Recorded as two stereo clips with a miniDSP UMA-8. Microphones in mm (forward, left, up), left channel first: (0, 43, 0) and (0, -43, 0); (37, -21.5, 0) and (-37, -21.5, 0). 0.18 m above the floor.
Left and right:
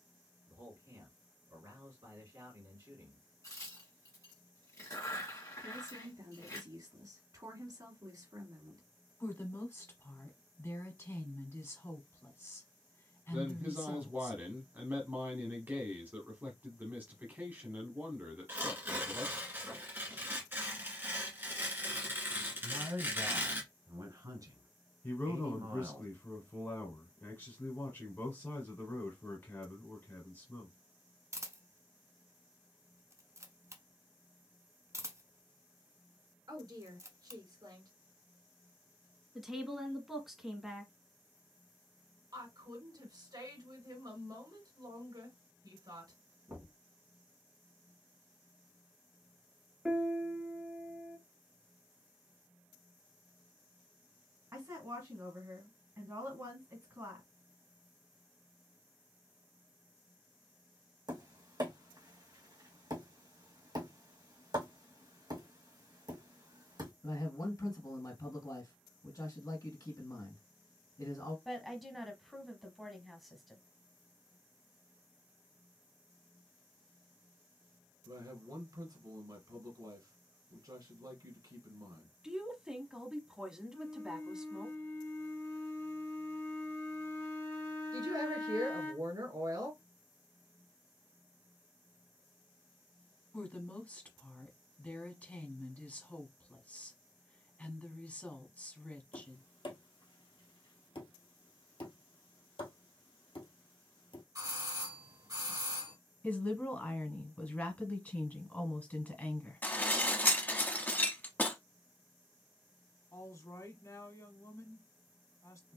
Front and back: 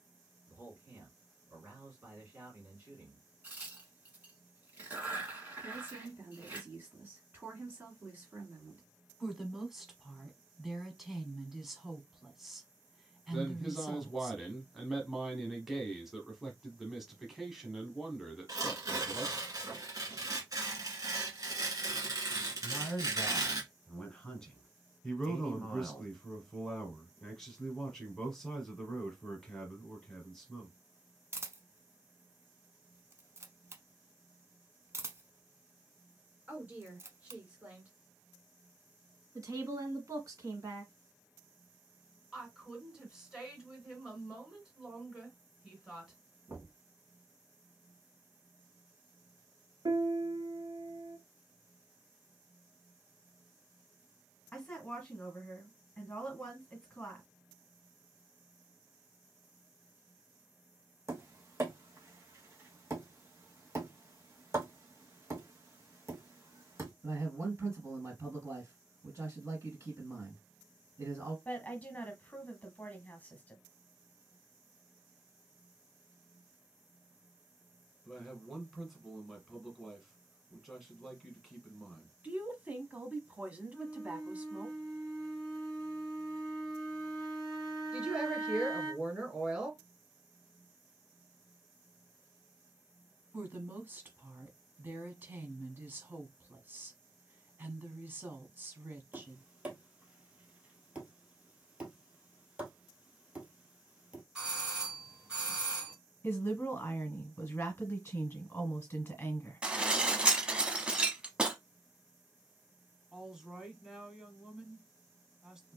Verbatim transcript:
The whole camp, aroused by the shouting and shooting. Very soon found that it was useless, tore himself loose for a moment. For the most part, their attainment is hopeless. And then the his results... eyes widened and met mine in a gaze that reflected the mystification and wonder that struck me. Myers vowed and went hunting. He rode on miles. briskly for a full hour, anxiously watching both sides of the road for a cabin or cabin smoke. Oh dear, she exclaimed. The table and the books came back. I couldn't have stayed with him a moment longer, he thought. I sat watching over her, and all at once it's collapsed. But I have one principle in my public life, which I should like you to keep in mind. It is all... But I do not approve of the boarding house system. But I have one principle in my public life, which I should like you to keep in mind. Do you think I'll be poisoned with tobacco smoke? Did you ever hear of Warner Oil? For the most part, their attainment is hopeless, and the results wretched. His liberal irony was rapidly changing almost into anger. All's right now, young woman? Asked the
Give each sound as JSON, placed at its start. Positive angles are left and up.
{"t": 0.5, "sound": "a man speaking", "azimuth_deg": -115, "distance_m": 2.5}
{"t": 3.4, "sound": "a crack", "azimuth_deg": 125, "distance_m": 1.8}
{"t": 5.6, "sound": "a woman speaking", "azimuth_deg": -120, "distance_m": 2.5}
{"t": 9.2, "sound": "a woman speaking", "azimuth_deg": 95, "distance_m": 1.2}
{"t": 13.3, "sound": "a man speaking", "azimuth_deg": -100, "distance_m": 1.0}
{"t": 18.5, "sound": "tearing paper", "azimuth_deg": -150, "distance_m": 1.5}
{"t": 22.6, "sound": "a man speaking", "azimuth_deg": -75, "distance_m": 1.4}
{"t": 25.0, "sound": "a man speaking", "azimuth_deg": 75, "distance_m": 1.2}
{"t": 31.3, "sound": "a camera shutter", "azimuth_deg": -135, "distance_m": 0.7}
{"t": 36.5, "sound": "a woman speaking", "azimuth_deg": -110, "distance_m": 2.5}
{"t": 39.4, "sound": "a woman speaking", "azimuth_deg": -175, "distance_m": 1.5}
{"t": 42.3, "sound": "a woman speaking", "azimuth_deg": -100, "distance_m": 2.5}
{"t": 46.5, "sound": "knocking", "azimuth_deg": -140, "distance_m": 1.8}
{"t": 49.9, "sound": "a piano", "azimuth_deg": -170, "distance_m": 0.6}
{"t": 54.5, "sound": "a woman speaking", "azimuth_deg": -70, "distance_m": 1.6}
{"t": 61.1, "sound": "tapping", "azimuth_deg": -125, "distance_m": 1.7}
{"t": 67.0, "sound": "a man speaking", "azimuth_deg": 130, "distance_m": 2.5}
{"t": 71.5, "sound": "a woman speaking", "azimuth_deg": 0, "distance_m": 1.2}
{"t": 78.0, "sound": "a man speaking", "azimuth_deg": -95, "distance_m": 1.8}
{"t": 82.2, "sound": "a woman speaking", "azimuth_deg": -160, "distance_m": 1.0}
{"t": 83.7, "sound": "a flute", "azimuth_deg": 80, "distance_m": 1.5}
{"t": 87.9, "sound": "a woman speaking", "azimuth_deg": -105, "distance_m": 1.9}
{"t": 93.3, "sound": "a woman speaking", "azimuth_deg": 150, "distance_m": 1.1}
{"t": 99.1, "sound": "tapping", "azimuth_deg": 110, "distance_m": 1.5}
{"t": 104.3, "sound": "a doorbell", "azimuth_deg": -105, "distance_m": 3.0}
{"t": 106.2, "sound": "a woman speaking", "azimuth_deg": 45, "distance_m": 1.3}
{"t": 109.6, "sound": "dishes clattering", "azimuth_deg": 125, "distance_m": 0.8}
{"t": 113.1, "sound": "a woman speaking", "azimuth_deg": 105, "distance_m": 1.2}